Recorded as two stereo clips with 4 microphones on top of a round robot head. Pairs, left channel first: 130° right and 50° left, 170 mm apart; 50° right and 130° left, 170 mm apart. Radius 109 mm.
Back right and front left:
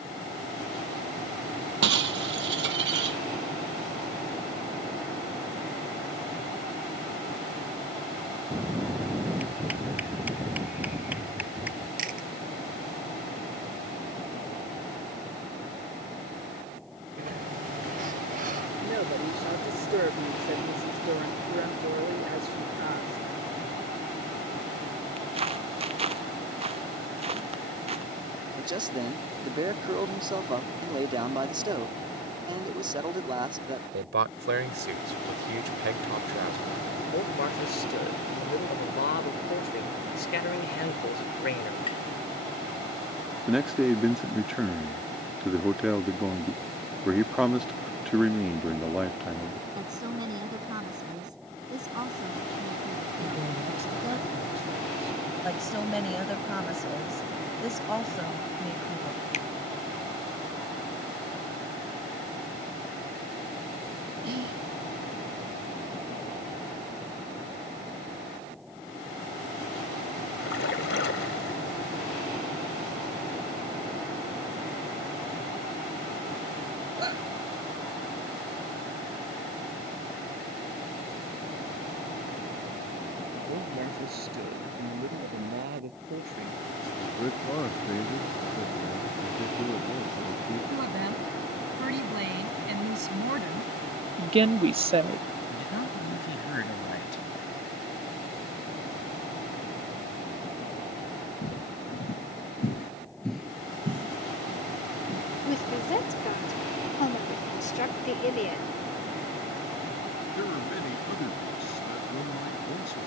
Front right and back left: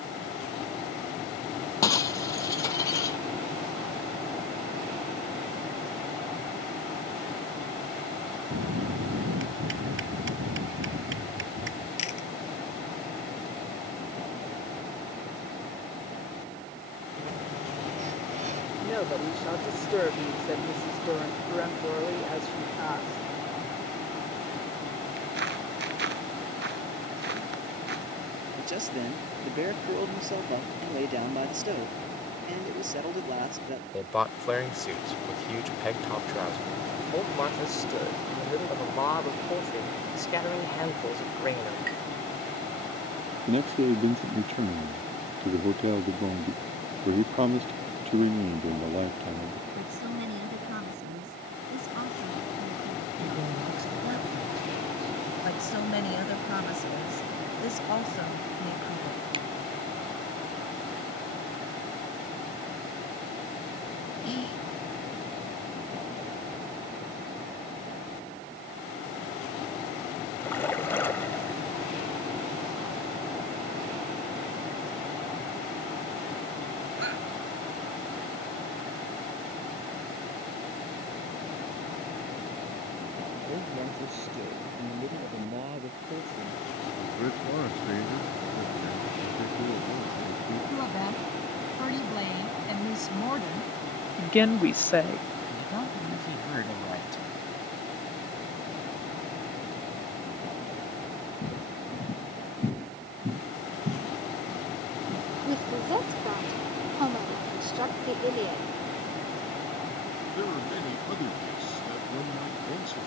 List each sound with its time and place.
1.8 s breaking glass: 25° left
8.5 s a bell: 130° left
12.0 s chewing: 5° left
17.2 s a sliding door: 85° left
18.8 s a woman speaking: 40° left
25.2 s footsteps: 105° left
28.6 s a man speaking: 105° left
33.9 s a man speaking: 45° left
37.1 s a man speaking: 115° right
41.9 s tapping: 170° left
43.5 s a man speaking: 135° left
49.8 s a woman speaking: 115° left
53.2 s a man speaking: 100° left
55.4 s a woman speaking: 45° right
59.3 s a finger snap: 170° right
64.2 s whispering: 15° left
70.4 s a splash: 125° right
77.0 s a shout: 115° left
83.5 s a man speaking: 80° left
87.0 s a man speaking: 60° right
90.7 s a woman speaking: 25° left
94.2 s a woman speaking: 25° left
95.5 s a man speaking: 115° right
101.4 s footsteps: 100° right; by 105.2 s 95° left
105.5 s a woman speaking: 170° right
110.3 s a man speaking: 105° right